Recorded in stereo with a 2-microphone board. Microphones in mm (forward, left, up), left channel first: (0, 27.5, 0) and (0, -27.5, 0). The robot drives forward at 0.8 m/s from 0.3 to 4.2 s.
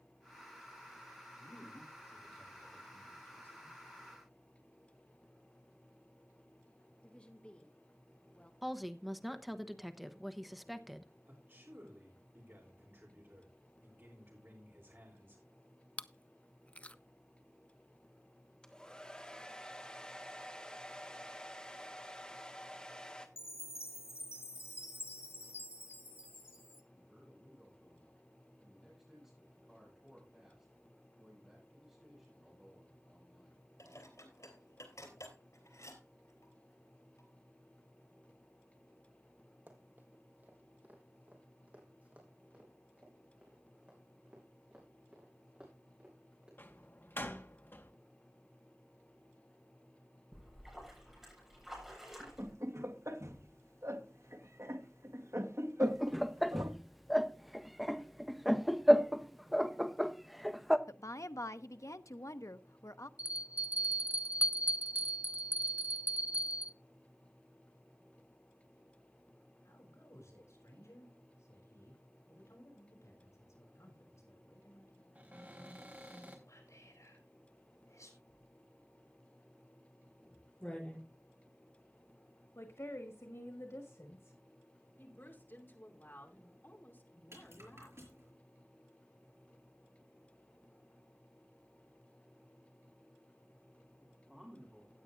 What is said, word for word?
Division B. Well, Halsey must not tell the detective what he suspected. But surely, began a contributor, beginning to wring his hands. By, he began to wonder where up. How goes it, stranger? Said he, overcome with independence and self-confidence. Writing. Like fairies singing in the distance. He burst into a loud and almost merry laugh. Abominable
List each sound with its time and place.
1.4 s a man speaking: 60° left (ahead or behind), 2.5 m; by 3.8 s 35° left (ahead or behind), 3.5 m
7.0 s a woman speaking: 25° left (ahead or behind), 1.7 m
8.6 s a woman speaking: centre (ahead or behind), 0.9 m
11.3 s a man speaking: 45° right (ahead or behind), 3 m
16.0 s chewing: 25° left (ahead or behind), 0.5 m
18.6 s a hair dryer: 20° left (ahead or behind), 1.4 m
23.4 s a chime: 55° left (ahead or behind), 1.2 m
26.9 s a man speaking: 10° right (ahead or behind), 7 m
33.8 s dishes clattering: 80° left, 3.5 m
39.7 s running footsteps: 40° right (ahead or behind), 2.5 m; by 46.5 s 20° right (ahead or behind), 7.5 m
46.6 s a door slam: 45° left (ahead or behind), 1.1 m
50.3 s a splash: 5° right (ahead or behind), 7 m
52.4 s laughter: 65° right (ahead or behind), 1.4 m
55.8 s laughter: centre (ahead or behind), 0.6 m
60.9 s a woman speaking: 85° left, 0.6 m
63.2 s a bell: 35° right (ahead or behind), 0.5 m
69.6 s a man speaking: 70° left (ahead or behind), 6 m
75.2 s a cupboard door: 30° right (ahead or behind), 3.5 m
76.5 s whispering: 80° left, 4 m
78.3 s writing: 25° left (ahead or behind), 6.5 m
82.5 s a woman speaking: 75° left (ahead or behind), 1.5 m
85.0 s a woman speaking: 40° left (ahead or behind), 2.5 m
87.3 s a rattle: 60° right (ahead or behind), 5 m
94.0 s a woman speaking: 5° right (ahead or behind), 2.5 m